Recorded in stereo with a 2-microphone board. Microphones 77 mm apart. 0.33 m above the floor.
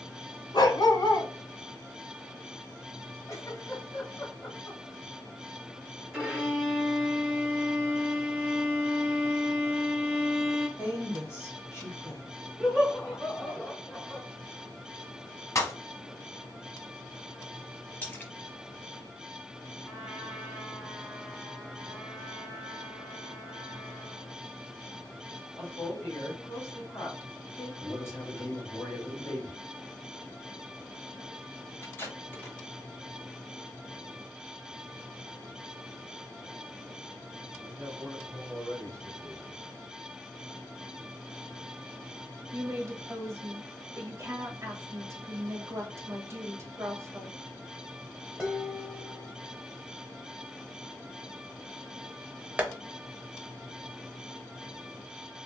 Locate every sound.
0.5 s a dog barking: 70° left (ahead or behind), 0.8 m
3.3 s a giggle: 45° left (ahead or behind), 1.5 m
6.1 s a violin: 10° right (ahead or behind), 1.4 m
10.8 s a woman speaking: 35° left (ahead or behind), 1.8 m
12.6 s laughter: 5° right (ahead or behind), 1.5 m
15.6 s a pop: 40° left (ahead or behind), 1.1 m
18.0 s a splash: 25° left (ahead or behind), 0.8 m
19.9 s a trumpet: 5° right (ahead or behind), 2 m
25.6 s a woman speaking: 35° left (ahead or behind), 2.0 m
27.8 s a man speaking: 35° left (ahead or behind), 2 m
31.8 s tape being pulled: 30° left (ahead or behind), 1.5 m
37.6 s a man speaking: 40° right (ahead or behind), 1.5 m
42.5 s a woman speaking: 35° right (ahead or behind), 1.1 m
48.4 s dishes clattering: 10° right (ahead or behind), 1.1 m
52.6 s tapping: 20° right (ahead or behind), 0.7 m